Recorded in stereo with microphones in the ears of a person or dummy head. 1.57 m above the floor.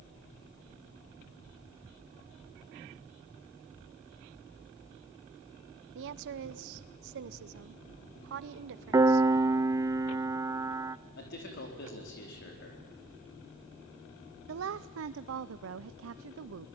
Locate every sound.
6.0 s a woman speaking: 65° right (ahead or behind), 0.8 m
8.9 s a piano: 20° right (ahead or behind), 0.5 m
11.2 s a man speaking: 55° left (ahead or behind), 4.5 m
14.5 s a woman speaking: 80° right, 0.6 m